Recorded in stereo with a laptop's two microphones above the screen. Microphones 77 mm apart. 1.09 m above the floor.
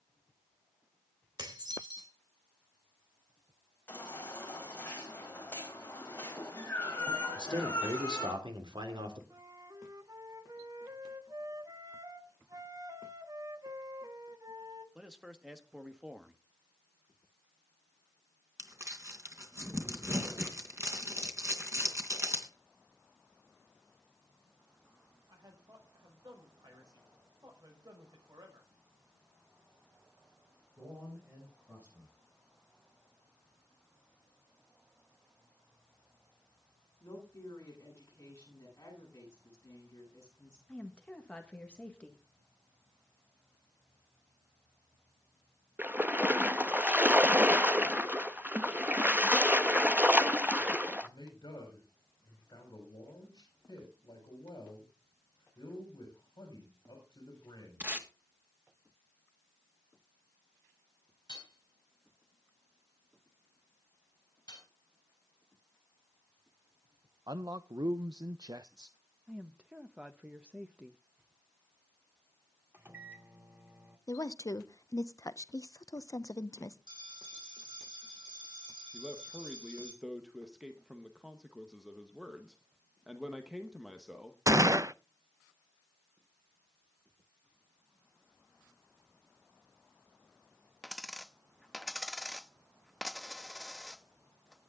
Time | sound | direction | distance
1.4 | dishes clattering | 65° right (ahead or behind) | 3.5 m
3.9 | a baby crying | 25° left (ahead or behind) | 4.5 m
7.3 | a man speaking | 85° right | 3 m
9.3 | a flute | 45° right (ahead or behind) | 1.4 m
14.9 | a man speaking | 10° right (ahead or behind) | 1.2 m
18.6 | crumpling | 40° right (ahead or behind) | 3 m
25.3 | a man speaking | 65° right (ahead or behind) | 6 m
30.8 | a man speaking | 20° right (ahead or behind) | 7.5 m
37.0 | a woman speaking | 35° left (ahead or behind) | 9 m
40.7 | a woman speaking | 15° left (ahead or behind) | 1.6 m
45.8 | a splash | 20° right (ahead or behind) | 0.7 m
51.0 | a man speaking | 65° left (ahead or behind) | 5 m
57.8 | tape being pulled | 25° right (ahead or behind) | 2 m
61.3 | hammering | 55° left (ahead or behind) | 8 m
67.3 | a man speaking | 60° right (ahead or behind) | 0.6 m
69.3 | a woman speaking | 15° right (ahead or behind) | 0.9 m
72.7 | a microwave | 30° right (ahead or behind) | 2 m
74.1 | a woman speaking | 50° left (ahead or behind) | 0.8 m
76.9 | a bell | 80° right | 4 m
78.9 | a man speaking | 5° right (ahead or behind) | 1.0 m
84.5 | a gunshot | 45° right (ahead or behind) | 0.6 m
90.8 | a dropped coin | centre (ahead or behind) | 0.6 m